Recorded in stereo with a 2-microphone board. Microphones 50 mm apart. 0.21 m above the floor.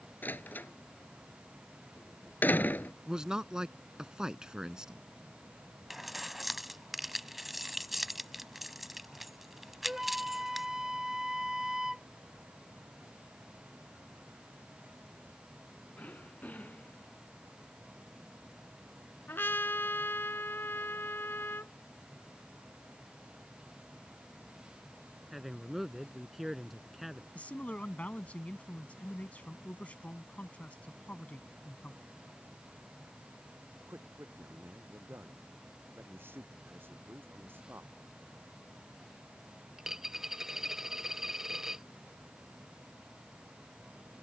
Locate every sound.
0.2 s a door slam: 40° left (ahead or behind)
3.1 s a man speaking: 15° right (ahead or behind)
5.9 s keys jangling: 5° right (ahead or behind)
9.8 s a flute: 10° right (ahead or behind)
15.9 s throat clearing: 30° left (ahead or behind)
19.3 s a trumpet: 45° left (ahead or behind)
25.3 s a man speaking: 5° right (ahead or behind)
27.4 s a man speaking: 30° left (ahead or behind)
33.9 s a man speaking: 45° right (ahead or behind)
39.8 s a dropped coin: 10° right (ahead or behind)